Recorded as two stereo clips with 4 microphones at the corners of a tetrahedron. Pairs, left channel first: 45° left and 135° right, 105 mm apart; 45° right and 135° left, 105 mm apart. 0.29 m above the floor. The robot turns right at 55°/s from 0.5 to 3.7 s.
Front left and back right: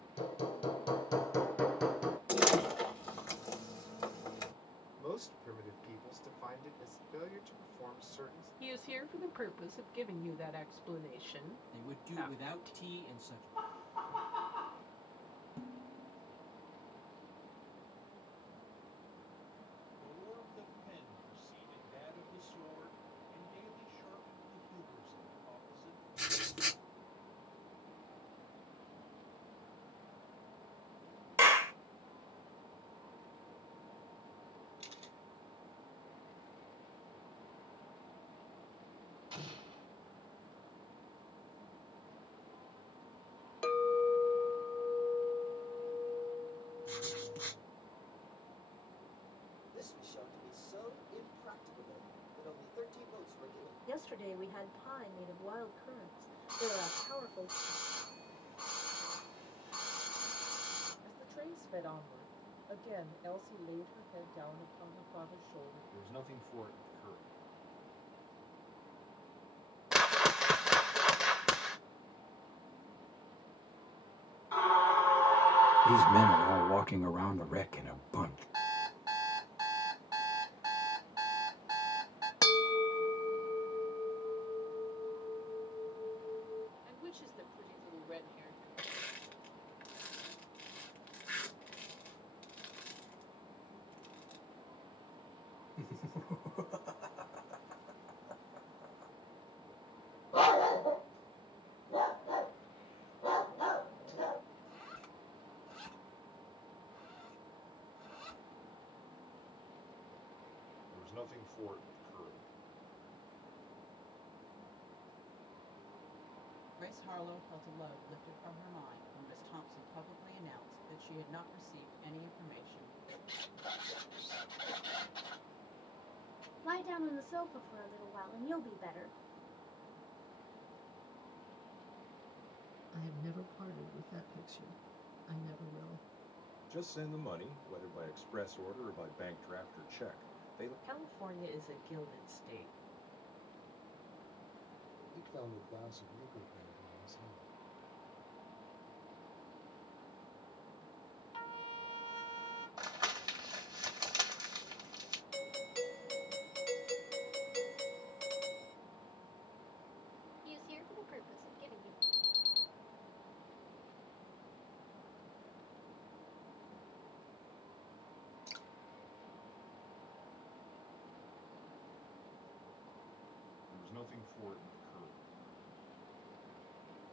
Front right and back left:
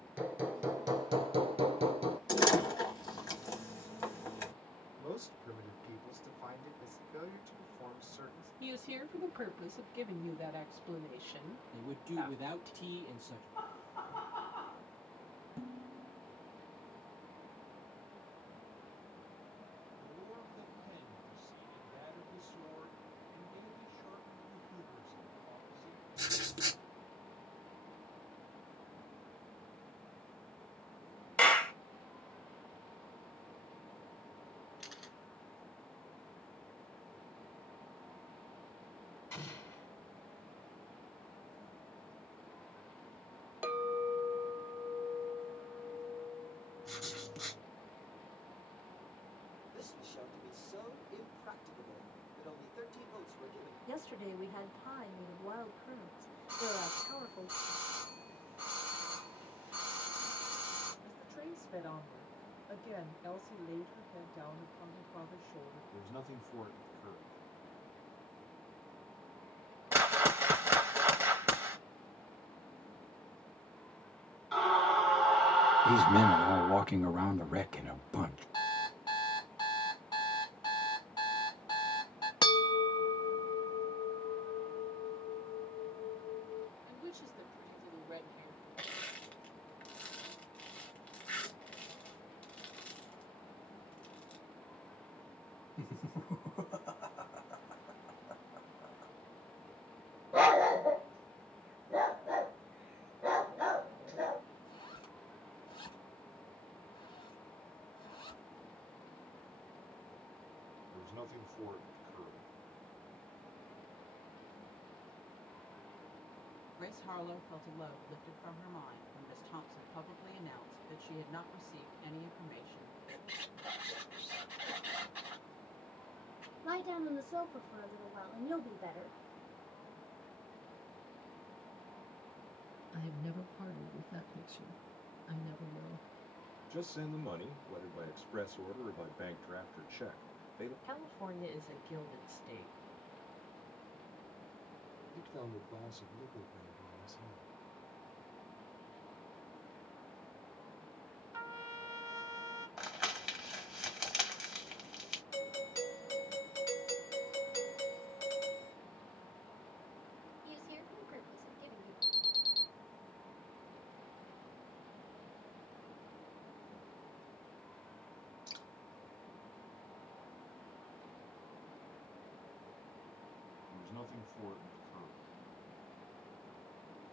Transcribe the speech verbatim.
Most primitive peoples defined it as failure to perform certain... He is here for the purpose of giving you that explanation. They would do After. without tea and such... Yesterday we had pie made of wild currants. They are as powerful... As the train sped onward, again Elsie laid her head down upon her father's shoulder. There's nothing for it but the current. These men are all walking around the wreck in a bunch. Nothing for it but curry. Grace Harlow felt a load lifted from her mind when Miss Thompson publicly announced that she had not received any information. Lie down on the sofa for a little while and you'll be better. I have never parted with that picture. I never will. Just send the money, whether by express order or by bank draft or check. California is a gilded state. He found a glass of liquid bag on his head. He is here for the purpose of giving you... Nothing for it but curry.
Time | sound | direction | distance
0.2 | hammering | 60° left | 0.8 m
2.3 | a door slam | 65° right | 1.1 m
5.0 | a man speaking | 145° left | 1.3 m
8.6 | a woman speaking | 165° left | 1.0 m
11.7 | a man speaking | 85° left | 1.8 m
13.6 | laughter | 50° right | 1.0 m
15.6 | dishes clattering | 175° left | 0.6 m
20.0 | a man speaking | 130° left | 1.7 m
26.2 | writing | 145° left | 1.1 m
31.4 | a clap | 105° right | 0.8 m
34.8 | a camera shutter | 135° right | 0.6 m
39.3 | an explosion | 110° right | 1.1 m
43.6 | a clink | 105° left | 0.5 m
46.9 | writing | 40° left | 1.1 m
49.7 | a man speaking | 40° left | 1.7 m
53.9 | a woman speaking | 15° right | 1.6 m
56.5 | a doorbell | 165° left | 1.4 m
61.0 | a woman speaking | 120° right | 1.3 m
65.9 | a man speaking | 15° right | 1.9 m
69.9 | a whoosh | 150° left | 0.6 m
74.5 | a scream | 45° left | 1.1 m
75.8 | a man speaking | 65° left | 0.9 m
78.5 | an alarm clock | 85° right | 0.8 m
82.4 | a bell | 5° right | 0.6 m
86.8 | a woman speaking | 155° left | 1.2 m
88.8 | crushing | straight ahead | 0.9 m
95.8 | laughter | 25° right | 1.6 m
100.3 | a dog barking | 55° left | 1.2 m
104.7 | a zipper | 35° right | 0.9 m
110.9 | a man speaking | 145° left | 1.3 m
116.8 | a woman speaking | 95° right | 1.2 m
123.1 | a squeak | 65° left | 1.3 m
126.6 | a woman speaking | 120° left | 1.0 m
132.9 | a woman speaking | 115° right | 1.8 m
136.7 | a man speaking | 85° left | 1.3 m
140.8 | a woman speaking | 95° right | 1.6 m
145.1 | a man speaking | 45° left | 1.6 m
151.3 | a trumpet | 75° left | 0.6 m
152.8 | crumpling | 140° right | 1.2 m
155.3 | a doorbell | 30° right | 2 m
160.4 | a woman speaking | 160° left | 1.2 m
162.0 | an alarm | 25° right | 1.5 m
168.5 | dripping | 170° left | 0.7 m
173.7 | a man speaking | 25° right | 1.9 m